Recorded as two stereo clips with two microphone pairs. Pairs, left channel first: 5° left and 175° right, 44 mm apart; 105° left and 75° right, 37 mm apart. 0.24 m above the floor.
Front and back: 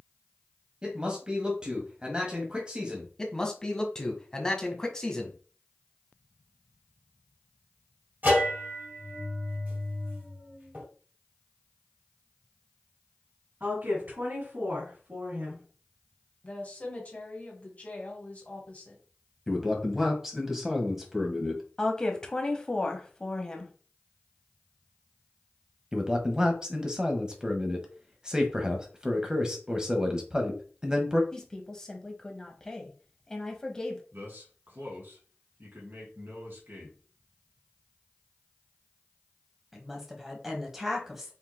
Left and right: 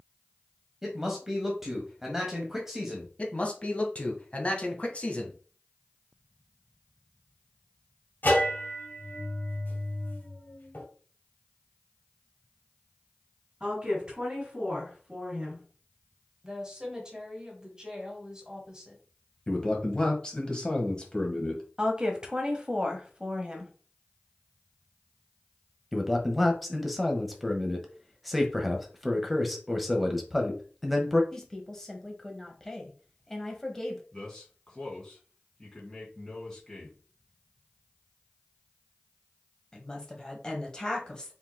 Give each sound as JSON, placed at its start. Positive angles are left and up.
{"t": 0.8, "sound": "a man speaking", "azimuth_deg": -145, "distance_m": 1.3}
{"t": 3.2, "sound": "a man speaking", "azimuth_deg": 75, "distance_m": 1.2}
{"t": 8.2, "sound": "a bell", "azimuth_deg": 140, "distance_m": 2.5}
{"t": 13.6, "sound": "a woman speaking", "azimuth_deg": -135, "distance_m": 2.5}
{"t": 16.4, "sound": "a woman speaking", "azimuth_deg": -20, "distance_m": 1.8}
{"t": 19.5, "sound": "a man speaking", "azimuth_deg": 120, "distance_m": 1.5}
{"t": 21.8, "sound": "a woman speaking", "azimuth_deg": -45, "distance_m": 1.0}
{"t": 25.9, "sound": "a man speaking", "azimuth_deg": -165, "distance_m": 0.9}
{"t": 31.3, "sound": "a woman speaking", "azimuth_deg": 60, "distance_m": 1.1}
{"t": 34.1, "sound": "a man speaking", "azimuth_deg": 180, "distance_m": 2.5}
{"t": 39.7, "sound": "a woman speaking", "azimuth_deg": 120, "distance_m": 1.3}